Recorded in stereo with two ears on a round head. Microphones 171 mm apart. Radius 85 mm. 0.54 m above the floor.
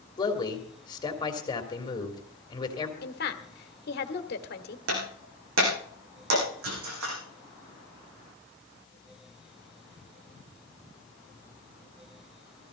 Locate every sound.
0.2 s a man speaking: 25° left (ahead or behind), 3 m
3.0 s a woman speaking: 55° left (ahead or behind), 1.7 m
4.9 s breaking glass: 85° right, 9.5 m